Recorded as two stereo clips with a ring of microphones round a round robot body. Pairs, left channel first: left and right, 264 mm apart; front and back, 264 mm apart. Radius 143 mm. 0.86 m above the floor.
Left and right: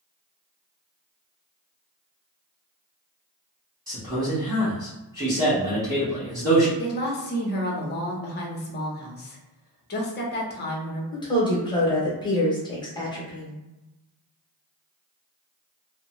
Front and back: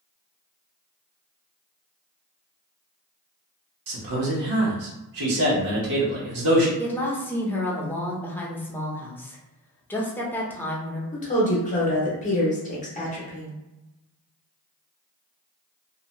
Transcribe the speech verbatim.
Suppose it has, she said meditatively, as though she. They'd last seen her on the lawn behind the small house, just at that time when her. Who told you, Clodagh, that Peters takes atropine?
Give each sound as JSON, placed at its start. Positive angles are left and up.
{"t": 3.9, "sound": "a man speaking", "azimuth_deg": -170, "distance_m": 0.9}
{"t": 6.8, "sound": "a woman speaking", "azimuth_deg": 80, "distance_m": 0.7}
{"t": 11.1, "sound": "a woman speaking", "azimuth_deg": 30, "distance_m": 1.0}